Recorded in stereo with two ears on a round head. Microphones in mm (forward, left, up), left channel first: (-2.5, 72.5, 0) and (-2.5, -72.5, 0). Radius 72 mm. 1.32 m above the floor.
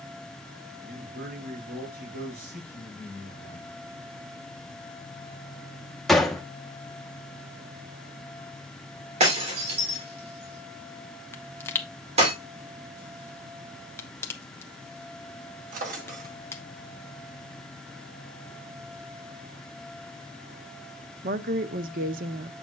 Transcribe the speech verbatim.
In burning revolt, he goes seeking me. Marguerite was gazing up.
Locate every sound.
0.8 s a man speaking: 60° right (ahead or behind), 6 m
6.1 s a gunshot: centre (ahead or behind), 0.8 m
9.2 s breaking glass: 40° right (ahead or behind), 3 m
11.3 s a pop: 15° left (ahead or behind), 0.9 m
15.7 s a drawer: 55° right (ahead or behind), 1.6 m
21.2 s a woman speaking: 55° right (ahead or behind), 0.7 m